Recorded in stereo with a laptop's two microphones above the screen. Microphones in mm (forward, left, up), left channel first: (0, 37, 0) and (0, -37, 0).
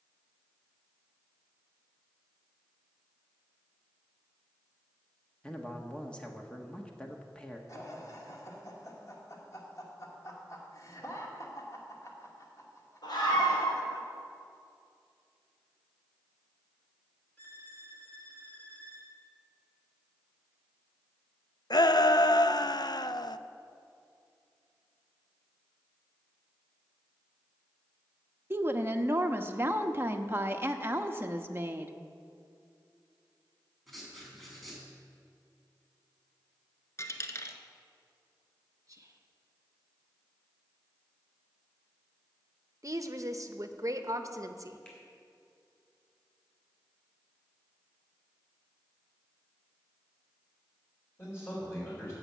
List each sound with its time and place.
5.4 s a man speaking: 15° left (ahead or behind), 1.4 m
7.7 s laughter: 45° left (ahead or behind), 2.5 m
13.0 s a scream: 70° left (ahead or behind), 3.5 m
17.4 s a violin: 25° left (ahead or behind), 1.7 m
21.7 s a shout: 65° left (ahead or behind), 0.6 m
28.5 s a woman speaking: 30° right (ahead or behind), 1.0 m
33.9 s writing: centre (ahead or behind), 4 m
37.0 s a dropped coin: 40° left (ahead or behind), 1.1 m
38.9 s whispering: 45° right (ahead or behind), 1.6 m
42.8 s a woman speaking: 45° right (ahead or behind), 0.7 m
44.9 s a finger snap: 20° left (ahead or behind), 3.5 m
51.2 s a man speaking: 35° left (ahead or behind), 4.5 m